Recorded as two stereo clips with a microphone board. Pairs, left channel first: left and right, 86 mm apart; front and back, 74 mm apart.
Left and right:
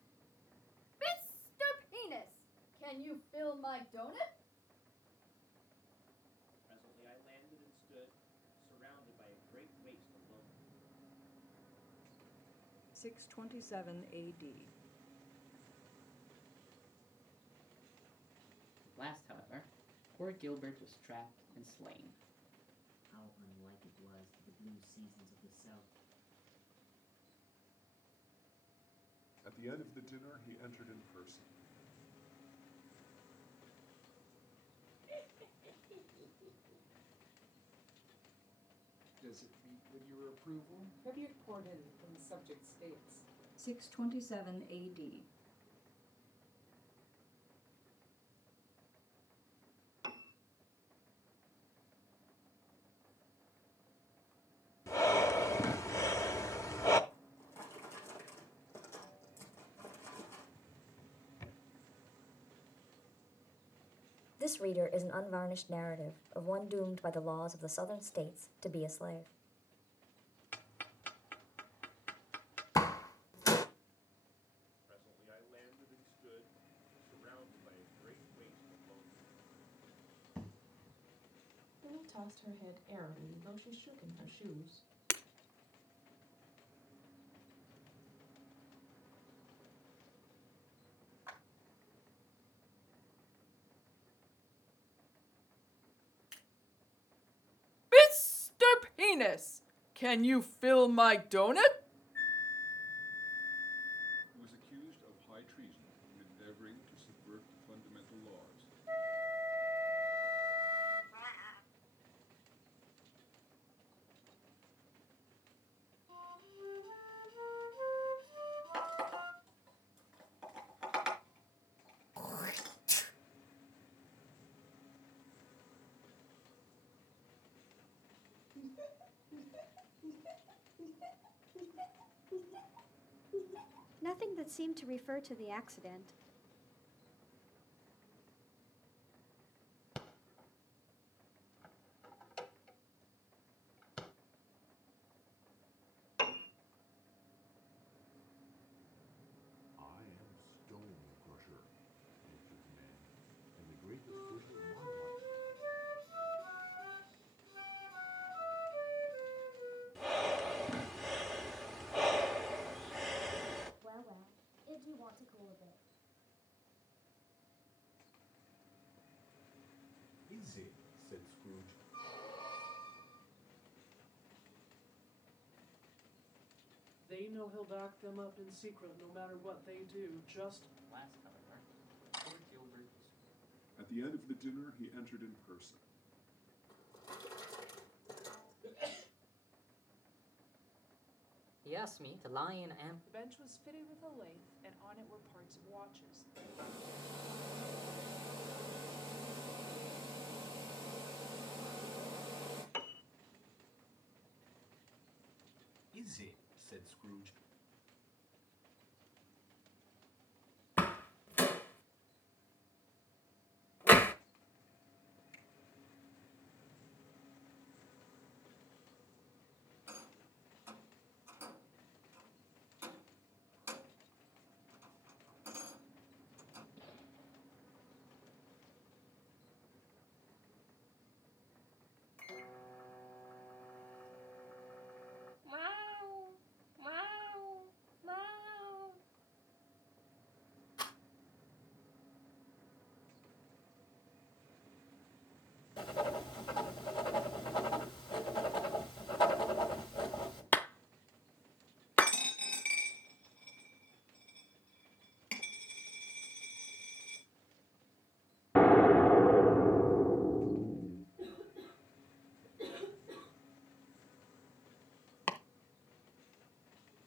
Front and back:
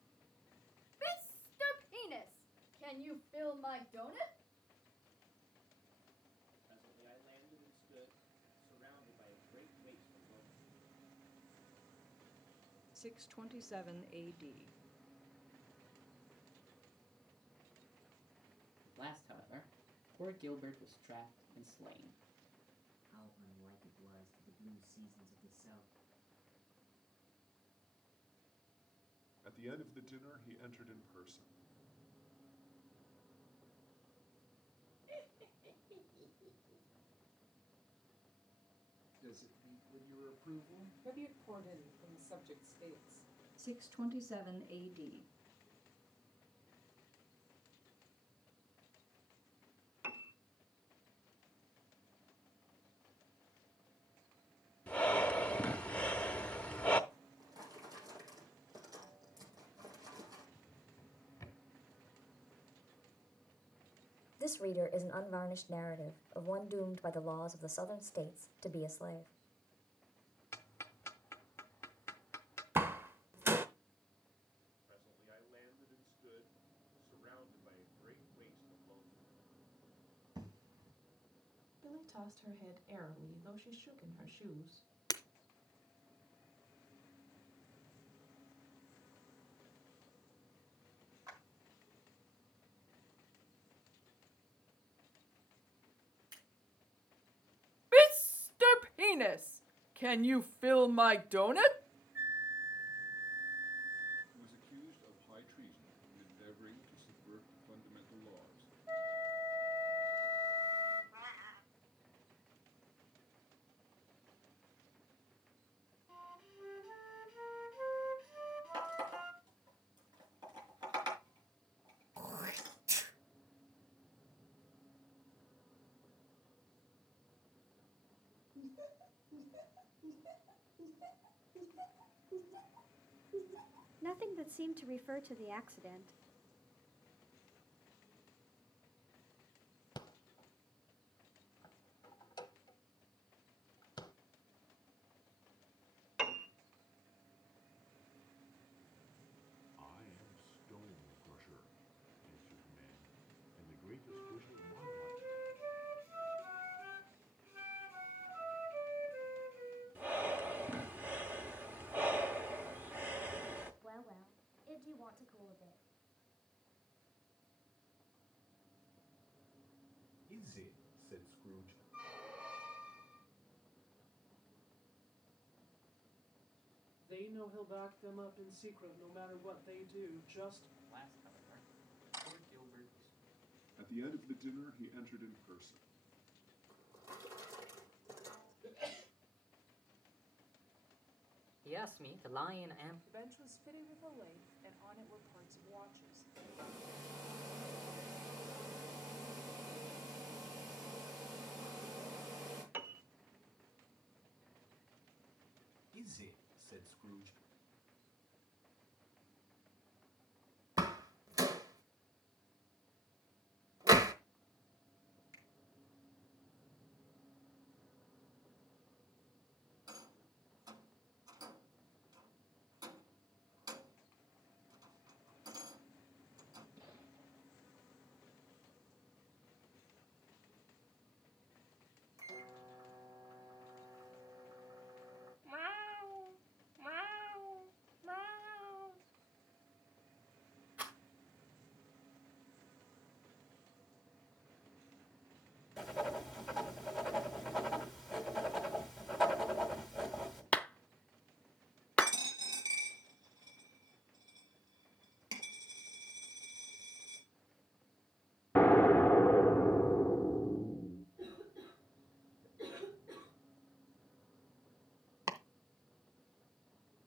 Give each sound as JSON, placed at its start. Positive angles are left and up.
{"t": 1.0, "sound": "a shout", "azimuth_deg": 20, "distance_m": 1.7}
{"t": 6.7, "sound": "a man speaking", "azimuth_deg": -170, "distance_m": 7.5}
{"t": 12.9, "sound": "a woman speaking", "azimuth_deg": 105, "distance_m": 0.8}
{"t": 18.9, "sound": "a man speaking", "azimuth_deg": 165, "distance_m": 5.5}
{"t": 23.1, "sound": "a man speaking", "azimuth_deg": 130, "distance_m": 6.0}
{"t": 29.4, "sound": "a man speaking", "azimuth_deg": 105, "distance_m": 1.6}
{"t": 35.1, "sound": "laughter", "azimuth_deg": -155, "distance_m": 9.0}
{"t": 39.2, "sound": "a man speaking", "azimuth_deg": 180, "distance_m": 3.5}
{"t": 41.0, "sound": "a woman speaking", "azimuth_deg": -150, "distance_m": 8.0}
{"t": 43.6, "sound": "a woman speaking", "azimuth_deg": 140, "distance_m": 4.5}
{"t": 50.0, "sound": "a piano", "azimuth_deg": -120, "distance_m": 0.6}
{"t": 54.9, "sound": "breathing", "azimuth_deg": 60, "distance_m": 0.8}
{"t": 57.1, "sound": "a drawer", "azimuth_deg": 150, "distance_m": 4.0}
{"t": 60.5, "sound": "a drawer", "azimuth_deg": 50, "distance_m": 1.9}
{"t": 64.4, "sound": "a woman speaking", "azimuth_deg": 40, "distance_m": 1.1}
{"t": 70.5, "sound": "ticking", "azimuth_deg": 35, "distance_m": 0.7}
{"t": 72.8, "sound": "a door slam", "azimuth_deg": 130, "distance_m": 0.7}
{"t": 74.9, "sound": "a man speaking", "azimuth_deg": -160, "distance_m": 6.5}
{"t": 80.3, "sound": "an explosion", "azimuth_deg": 170, "distance_m": 2.5}
{"t": 81.8, "sound": "a woman speaking", "azimuth_deg": -140, "distance_m": 4.0}
{"t": 85.1, "sound": "breaking glass", "azimuth_deg": 30, "distance_m": 0.7}
{"t": 91.3, "sound": "a clap", "azimuth_deg": -150, "distance_m": 3.0}
{"t": 96.3, "sound": "scissors", "azimuth_deg": -175, "distance_m": 7.0}
{"t": 97.9, "sound": "a shout", "azimuth_deg": 175, "distance_m": 0.7}
{"t": 102.2, "sound": "a flute", "azimuth_deg": 145, "distance_m": 0.7}
{"t": 104.3, "sound": "a man speaking", "azimuth_deg": -170, "distance_m": 4.5}
{"t": 108.9, "sound": "a flute", "azimuth_deg": -145, "distance_m": 1.3}
{"t": 111.1, "sound": "a cat meowing", "azimuth_deg": 140, "distance_m": 1.1}
{"t": 116.1, "sound": "a flute", "azimuth_deg": -105, "distance_m": 1.5}
{"t": 118.7, "sound": "a running tap", "azimuth_deg": -175, "distance_m": 4.5}
{"t": 122.2, "sound": "throat clearing", "azimuth_deg": 135, "distance_m": 1.1}
{"t": 128.6, "sound": "laughter", "azimuth_deg": 165, "distance_m": 1.6}
{"t": 134.0, "sound": "a woman speaking", "azimuth_deg": 175, "distance_m": 0.8}
{"t": 139.9, "sound": "a rattle", "azimuth_deg": 10, "distance_m": 0.8}
{"t": 146.2, "sound": "a piano", "azimuth_deg": 105, "distance_m": 1.8}
{"t": 149.8, "sound": "a man speaking", "azimuth_deg": -95, "distance_m": 1.6}
{"t": 154.1, "sound": "a flute", "azimuth_deg": -125, "distance_m": 6.0}
{"t": 159.9, "sound": "breathing", "azimuth_deg": 180, "distance_m": 1.2}
{"t": 163.8, "sound": "a woman speaking", "azimuth_deg": -95, "distance_m": 1.3}
{"t": 170.3, "sound": "a man speaking", "azimuth_deg": 125, "distance_m": 1.6}
{"t": 171.9, "sound": "a squeak", "azimuth_deg": 110, "distance_m": 0.8}
{"t": 177.0, "sound": "a woman speaking", "azimuth_deg": 180, "distance_m": 7.5}
{"t": 180.8, "sound": "a man speaking", "azimuth_deg": -145, "distance_m": 3.0}
{"t": 182.1, "sound": "a camera shutter", "azimuth_deg": 130, "distance_m": 6.0}
{"t": 183.8, "sound": "a man speaking", "azimuth_deg": 145, "distance_m": 5.0}
{"t": 186.7, "sound": "a drawer", "azimuth_deg": 135, "distance_m": 5.0}
{"t": 188.6, "sound": "a sneeze", "azimuth_deg": -150, "distance_m": 8.5}
{"t": 191.7, "sound": "a man speaking", "azimuth_deg": -130, "distance_m": 1.5}
{"t": 193.1, "sound": "a woman speaking", "azimuth_deg": -165, "distance_m": 1.7}
{"t": 196.3, "sound": "a hair dryer", "azimuth_deg": -145, "distance_m": 7.5}
{"t": 202.7, "sound": "a piano", "azimuth_deg": 135, "distance_m": 0.7}
{"t": 205.9, "sound": "a man speaking", "azimuth_deg": -170, "distance_m": 3.0}
{"t": 210.8, "sound": "a door slam", "azimuth_deg": 155, "distance_m": 1.0}
{"t": 215.3, "sound": "a finger snap", "azimuth_deg": 135, "distance_m": 5.5}
{"t": 219.9, "sound": "a rattle", "azimuth_deg": -150, "distance_m": 1.0}
{"t": 226.8, "sound": "a gunshot", "azimuth_deg": 150, "distance_m": 5.0}
{"t": 232.2, "sound": "a microwave", "azimuth_deg": 160, "distance_m": 1.5}
{"t": 235.4, "sound": "a cat meowing", "azimuth_deg": -115, "distance_m": 0.8}
{"t": 240.8, "sound": "a rattle", "azimuth_deg": 115, "distance_m": 2.0}
{"t": 245.8, "sound": "writing", "azimuth_deg": 95, "distance_m": 2.5}
{"t": 250.5, "sound": "a clap", "azimuth_deg": 50, "distance_m": 0.6}
{"t": 252.0, "sound": "a dropped coin", "azimuth_deg": 165, "distance_m": 3.0}
{"t": 258.6, "sound": "an explosion", "azimuth_deg": 35, "distance_m": 0.8}
{"t": 261.2, "sound": "a cough", "azimuth_deg": -150, "distance_m": 7.5}
{"t": 265.3, "sound": "chopping", "azimuth_deg": 150, "distance_m": 0.8}